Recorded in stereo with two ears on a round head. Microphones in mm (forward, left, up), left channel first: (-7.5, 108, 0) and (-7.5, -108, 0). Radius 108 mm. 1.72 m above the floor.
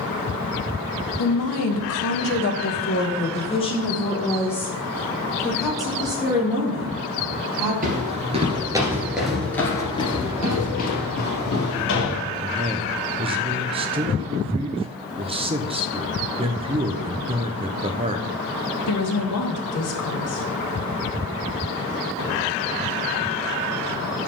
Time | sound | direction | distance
1.2 | a woman speaking | 70° left (ahead or behind) | 1.1 m
7.8 | footsteps | 35° right (ahead or behind) | 2 m
12.4 | a man speaking | 25° right (ahead or behind) | 0.8 m
18.9 | a woman speaking | 70° left (ahead or behind) | 1.3 m